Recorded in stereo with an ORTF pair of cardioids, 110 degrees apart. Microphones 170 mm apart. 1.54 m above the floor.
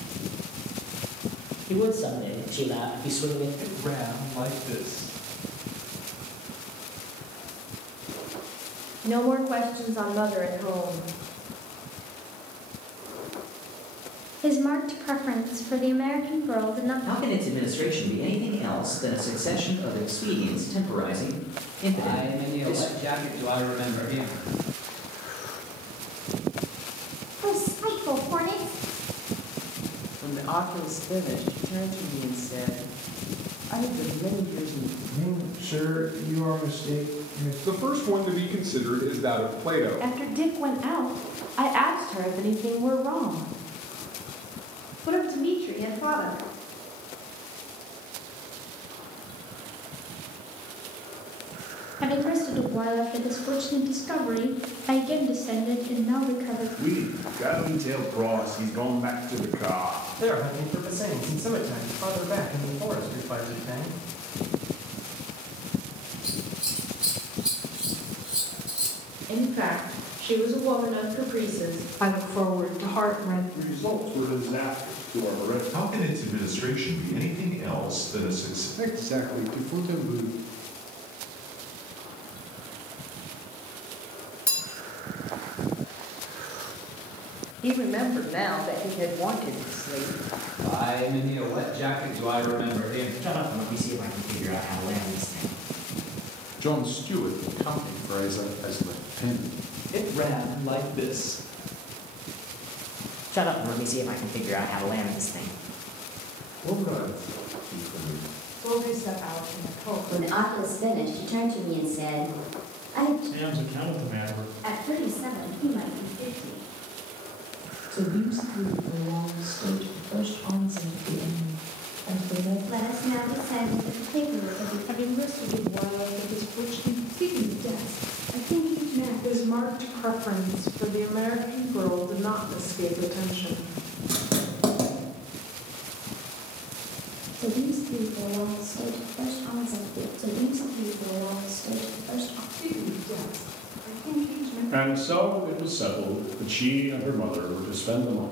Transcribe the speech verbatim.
He would someday, she laughed, be swimming in. It ran like this. No more questions on mother at home. His marked preference for the American girl did not... How can its administration be anything else than a succession of expedients temporizing, impotent... I mean, what jacket do I remember here? Oh, spiteful hornets! When the opera was finished, she turned to me and said, I have been many years in... Mm, sir, you are mistaken. The first one to be considered is that of Plato. After Dick went out, I asked her if anything were wrong. What of Dmitri and father? Having rested a while after this fortunate discovery, I again descended and now recovered. We got him tell Cross he's gone back to the car. They're hunting for Bassins in summertime, farther back in the forest, replied Lieutenant. In fact, she was a woman of caprices. I look forward to heart-rent. The results were disastrous to our arrest. How can its administration be anything else than a success? Exactly, to Fontainebleau. He remembered now that he had wanted to sleep. Why, Minnie, what jacket do I remember him? Shut up and let me see if I can figure out how to land this thing. John Stewart, accompanied Fraser as the pen. It ran like this. Shut up and let me see if I can figure out how to land this thing. All right. Slowly step out from the coat. When the opera was finished, she turned to me and said, I have Sam's account of the matter. At thirty-seven, he might be fifty. So we was through the long stage of the first onset of the enemy. And for that, let us now descend into the paperwork of it. Having rested a while after this fortune completing the death, I think each man his marked preference for the American girl did not escape attention. So these three for a long stage of the first onset of it. So these three for a long stage of the first onset of the death. And so it was settled that she and her mother were to spend the month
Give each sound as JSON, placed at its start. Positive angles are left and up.
{"t": 1.7, "sound": "a man speaking", "azimuth_deg": 45, "distance_m": 0.9}
{"t": 3.6, "sound": "a man speaking", "azimuth_deg": -10, "distance_m": 1.5}
{"t": 9.0, "sound": "a woman speaking", "azimuth_deg": -10, "distance_m": 0.7}
{"t": 14.4, "sound": "a woman speaking", "azimuth_deg": -5, "distance_m": 0.6}
{"t": 17.1, "sound": "a man speaking", "azimuth_deg": 25, "distance_m": 0.7}
{"t": 21.9, "sound": "a man speaking", "azimuth_deg": 50, "distance_m": 1.0}
{"t": 27.4, "sound": "a woman speaking", "azimuth_deg": -15, "distance_m": 0.7}
{"t": 30.2, "sound": "a woman speaking", "azimuth_deg": 20, "distance_m": 0.6}
{"t": 35.1, "sound": "a man speaking", "azimuth_deg": -10, "distance_m": 1.5}
{"t": 37.6, "sound": "a man speaking", "azimuth_deg": -25, "distance_m": 0.7}
{"t": 40.0, "sound": "a woman speaking", "azimuth_deg": -10, "distance_m": 0.7}
{"t": 45.1, "sound": "a woman speaking", "azimuth_deg": 35, "distance_m": 0.8}
{"t": 52.0, "sound": "a woman speaking", "azimuth_deg": -5, "distance_m": 0.7}
{"t": 56.8, "sound": "a man speaking", "azimuth_deg": -15, "distance_m": 0.6}
{"t": 60.2, "sound": "a man speaking", "azimuth_deg": -10, "distance_m": 1.4}
{"t": 66.2, "sound": "scissors", "azimuth_deg": -5, "distance_m": 0.8}
{"t": 69.3, "sound": "a woman speaking", "azimuth_deg": -65, "distance_m": 1.1}
{"t": 72.0, "sound": "a woman speaking", "azimuth_deg": 15, "distance_m": 0.9}
{"t": 73.5, "sound": "a man speaking", "azimuth_deg": 50, "distance_m": 0.6}
{"t": 75.7, "sound": "a man speaking", "azimuth_deg": -5, "distance_m": 1.4}
{"t": 78.8, "sound": "a man speaking", "azimuth_deg": -60, "distance_m": 0.6}
{"t": 84.5, "sound": "a bell", "azimuth_deg": 5, "distance_m": 1.0}
{"t": 87.6, "sound": "a woman speaking", "azimuth_deg": 5, "distance_m": 0.6}
{"t": 90.6, "sound": "a man speaking", "azimuth_deg": 0, "distance_m": 1.2}
{"t": 93.2, "sound": "a man speaking", "azimuth_deg": -5, "distance_m": 1.4}
{"t": 96.6, "sound": "a man speaking", "azimuth_deg": 25, "distance_m": 0.6}
{"t": 99.9, "sound": "a man speaking", "azimuth_deg": 55, "distance_m": 0.7}
{"t": 103.3, "sound": "a man speaking", "azimuth_deg": 15, "distance_m": 0.6}
{"t": 106.6, "sound": "a man speaking", "azimuth_deg": 20, "distance_m": 0.9}
{"t": 108.6, "sound": "a woman speaking", "azimuth_deg": 20, "distance_m": 0.9}
{"t": 110.1, "sound": "a woman speaking", "azimuth_deg": -50, "distance_m": 1.0}
{"t": 113.2, "sound": "a man speaking", "azimuth_deg": -70, "distance_m": 0.8}
{"t": 114.6, "sound": "a woman speaking", "azimuth_deg": -20, "distance_m": 1.3}
{"t": 117.9, "sound": "a woman speaking", "azimuth_deg": -30, "distance_m": 1.1}
{"t": 122.7, "sound": "a woman speaking", "azimuth_deg": -40, "distance_m": 0.9}
{"t": 124.9, "sound": "a woman speaking", "azimuth_deg": 40, "distance_m": 0.5}
{"t": 127.1, "sound": "a woman speaking", "azimuth_deg": -65, "distance_m": 0.6}
{"t": 129.2, "sound": "a woman speaking", "azimuth_deg": 15, "distance_m": 0.9}
{"t": 134.1, "sound": "writing", "azimuth_deg": -30, "distance_m": 0.7}
{"t": 137.4, "sound": "a woman speaking", "azimuth_deg": -20, "distance_m": 0.6}
{"t": 140.2, "sound": "a woman speaking", "azimuth_deg": -60, "distance_m": 0.7}
{"t": 142.5, "sound": "a woman speaking", "azimuth_deg": -10, "distance_m": 1.3}
{"t": 144.7, "sound": "a man speaking", "azimuth_deg": -30, "distance_m": 0.8}